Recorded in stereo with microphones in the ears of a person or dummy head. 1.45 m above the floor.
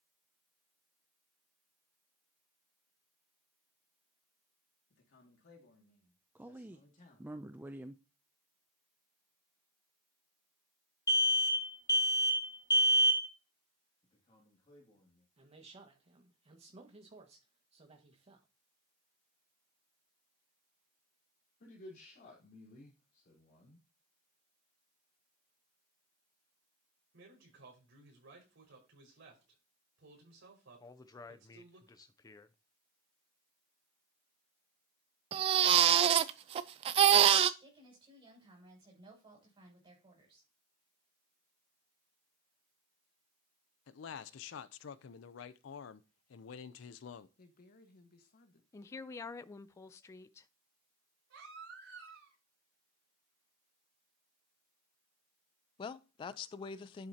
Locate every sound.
4.9 s a man speaking: 70° left (ahead or behind), 2.5 m; by 7.3 s 40° left (ahead or behind), 2 m
6.3 s a woman speaking: 15° right (ahead or behind), 0.5 m
11.1 s an alarm: 15° left (ahead or behind), 0.9 m
14.0 s a man speaking: 35° left (ahead or behind), 2.5 m
15.4 s a man speaking: 35° right (ahead or behind), 1.8 m
21.6 s a man speaking: 50° left (ahead or behind), 4 m
27.1 s a man speaking: 70° right (ahead or behind), 5.5 m
30.8 s a man speaking: 20° left (ahead or behind), 0.6 m
35.3 s a baby crying: 35° right (ahead or behind), 0.6 m
37.6 s a woman speaking: 30° right (ahead or behind), 6.5 m
43.9 s a man speaking: 70° left (ahead or behind), 0.7 m
47.4 s a woman speaking: 55° left (ahead or behind), 1.5 m
48.7 s a woman speaking: 15° left (ahead or behind), 0.5 m
51.3 s a baby crying: 85° right, 5.5 m
55.8 s a woman speaking: 30° left (ahead or behind), 0.6 m